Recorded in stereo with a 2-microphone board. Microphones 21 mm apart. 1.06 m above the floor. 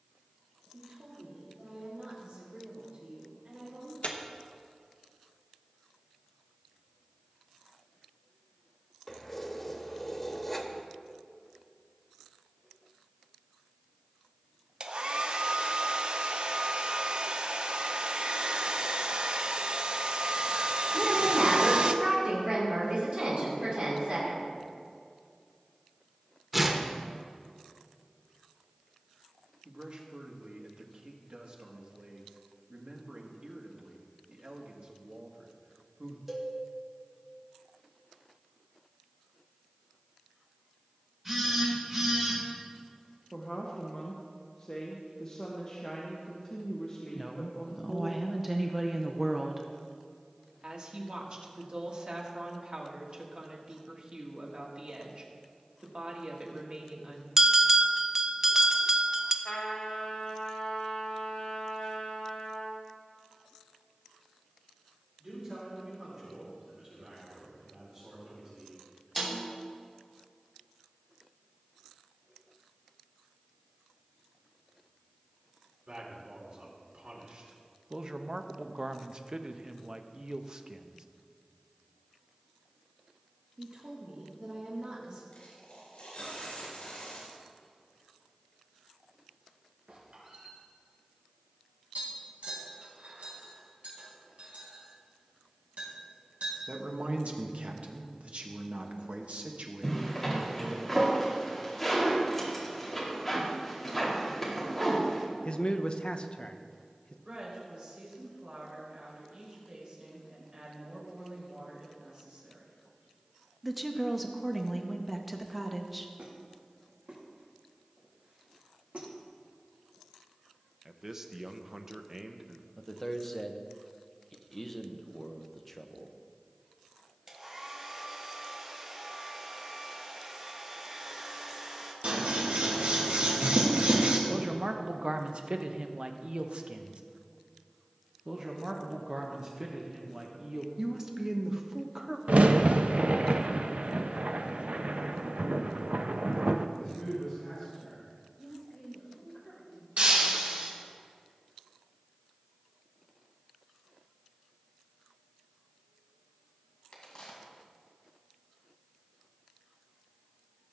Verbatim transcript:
You told me that I am not disagreeable to you, and I believe you. Minute Matter distracting friend Murphy's attention for ten seconds. He brushed furtively as there caked dust on his leg, remembering irritably the elegance of Walford, who... For half a month, say, the sun is shining continuously no, upon the Oh, I haven't anybody in the world. As he watched, the dull saffron powder took on a deeper hue about the edge, the body of it remaining un... Do tell him to be punctual, said Mister Backward, and Madame Sora took his leave. Vagabond was unpunished. Those remarkable garments fitted him like eel skins. You told me that I am not dis- That reminds me, Captain, that you are not quite situated. His mood was taciturn. His bread was seasoned flour after each basting and add more boiling water if necessary. The two girls accordingly went back to the cottage. At this, the young hunter aimed and... But the third said, "It isn't worth the trouble." Those remarkable garments fitted him like eel skins. Those remarkable garments fitted him like eel... You must be in the full curve. His mood was taciturn. You must be in the full curve.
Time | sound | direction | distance
0.7 | a woman speaking | 80° right | 2 m
4.0 | tearing paper | 55° left (ahead or behind) | 0.9 m
9.1 | keys jangling | 10° left (ahead or behind) | 1.0 m
14.8 | a hair dryer | 40° right (ahead or behind) | 0.6 m
20.9 | a woman speaking | 60° right (ahead or behind) | 3 m
26.5 | tearing paper | 10° right (ahead or behind) | 1.2 m
29.6 | a man speaking | 45° right (ahead or behind) | 1.6 m
36.3 | a cowbell | 15° right (ahead or behind) | 1.8 m
41.2 | a phone buzzing | 25° right (ahead or behind) | 4.5 m
43.3 | a woman speaking | 20° left (ahead or behind) | 1.2 m
47.1 | a woman speaking | 10° right (ahead or behind) | 0.7 m
50.6 | a woman speaking | 45° right (ahead or behind) | 1.8 m
57.4 | a bell | 20° right (ahead or behind) | 0.7 m
59.5 | a trumpet | 55° left (ahead or behind) | 3 m
65.2 | a man speaking | 35° right (ahead or behind) | 4 m
69.2 | a snare drum | 10° right (ahead or behind) | 3 m
75.9 | a man speaking | 60° right (ahead or behind) | 2.5 m
77.9 | a man speaking | 40° right (ahead or behind) | 0.7 m
83.6 | a woman speaking | 60° right (ahead or behind) | 1.7 m
85.3 | a dropped coin | 55° left (ahead or behind) | 3.5 m
89.9 | a squeak | 80° right | 3.5 m
92.0 | tapping | 85° right | 4 m
96.7 | a man speaking | 65° right (ahead or behind) | 1.3 m
99.8 | a zipper | centre (ahead or behind) | 2.5 m
105.5 | a man speaking | 40° left (ahead or behind) | 0.7 m
107.2 | a woman speaking | 50° right (ahead or behind) | 4 m
113.6 | a woman speaking | 5° right (ahead or behind) | 0.7 m
116.2 | a squeak | 70° right (ahead or behind) | 4.5 m
120.8 | a man speaking | 25° right (ahead or behind) | 0.7 m
122.8 | a man speaking | 5° left (ahead or behind) | 0.9 m
127.3 | a hair dryer | 25° right (ahead or behind) | 1.4 m
132.0 | scissors | 70° right (ahead or behind) | 1.6 m
134.3 | a man speaking | 60° right (ahead or behind) | 0.9 m
138.2 | a man speaking | 30° right (ahead or behind) | 1.0 m
140.8 | a woman speaking | 30° right (ahead or behind) | 1.1 m
142.3 | a crack | 90° right | 0.5 m
146.8 | a man speaking | 15° left (ahead or behind) | 4 m
148.4 | a woman speaking | 15° left (ahead or behind) | 4.5 m
150.0 | breaking glass | 70° right (ahead or behind) | 3 m
156.9 | a crack | 30° left (ahead or behind) | 2.5 m